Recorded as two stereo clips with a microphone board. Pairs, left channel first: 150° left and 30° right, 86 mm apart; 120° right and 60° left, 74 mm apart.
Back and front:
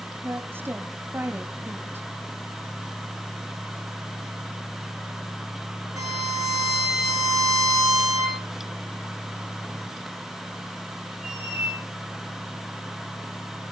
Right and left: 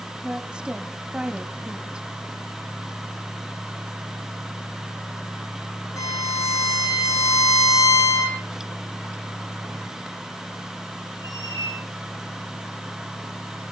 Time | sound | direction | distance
0.2 | a woman speaking | 5° right | 1.3 m
6.0 | a violin | 80° right | 6.5 m
11.2 | a squeak | 110° right | 7.5 m